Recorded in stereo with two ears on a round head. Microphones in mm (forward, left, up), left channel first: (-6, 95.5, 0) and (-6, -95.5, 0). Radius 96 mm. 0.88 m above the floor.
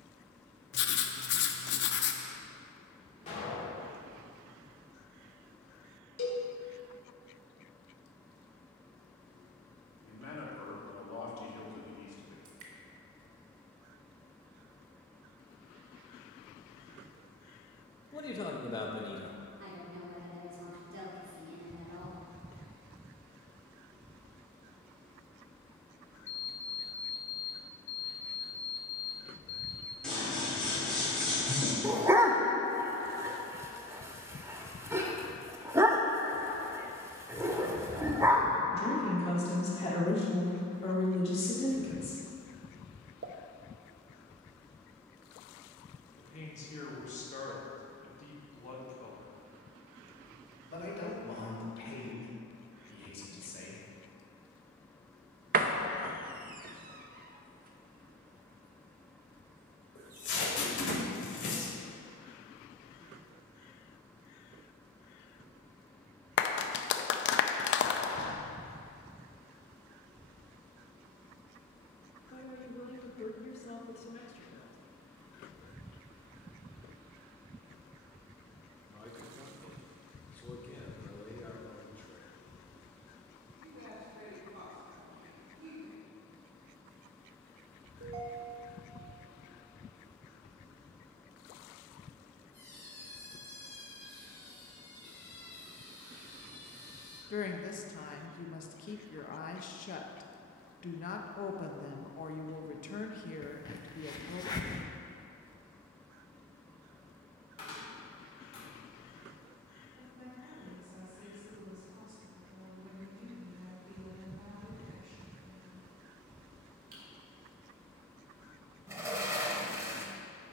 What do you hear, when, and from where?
0.7 s writing: 55° left (ahead or behind), 0.6 m
3.3 s an explosion: 35° left (ahead or behind), 2 m
6.2 s a cowbell: 65° left (ahead or behind), 1.8 m
10.1 s a man speaking: 75° left (ahead or behind), 1.8 m
12.4 s dripping: 70° right (ahead or behind), 1.2 m
18.1 s a man speaking: 20° left (ahead or behind), 0.8 m
19.6 s a woman speaking: 65° right (ahead or behind), 2.5 m
26.3 s an alarm clock: 10° left (ahead or behind), 0.8 m
30.0 s scissors: 5° left (ahead or behind), 2 m
31.8 s a dog barking: 15° right (ahead or behind), 0.8 m
38.7 s a woman speaking: 30° left (ahead or behind), 2.0 m
43.2 s a pop: 50° right (ahead or behind), 0.5 m
46.2 s a man speaking: 35° left (ahead or behind), 1.5 m
50.7 s a man speaking: 50° left (ahead or behind), 2 m
55.5 s a door slam: 40° right (ahead or behind), 0.5 m
60.0 s tape being pulled: 55° left (ahead or behind), 1.9 m
66.4 s a clap: 55° left (ahead or behind), 0.5 m
68.2 s knocking: 50° left (ahead or behind), 1.3 m
72.3 s a woman speaking: 30° left (ahead or behind), 0.9 m
78.8 s a man speaking: 10° left (ahead or behind), 1.1 m
83.6 s a woman speaking: 60° right (ahead or behind), 2.5 m
88.0 s a ringtone: 65° right (ahead or behind), 0.9 m
92.5 s a squeak: 10° left (ahead or behind), 2.5 m
97.3 s a woman speaking: 40° left (ahead or behind), 0.6 m
103.4 s a crack: 20° left (ahead or behind), 0.5 m
107.6 s a cupboard door: 30° left (ahead or behind), 2.5 m
110.0 s a woman speaking: 30° right (ahead or behind), 2 m
116.9 s typing on a keyboard: 45° right (ahead or behind), 1.9 m
118.9 s a sliding door: 15° right (ahead or behind), 0.6 m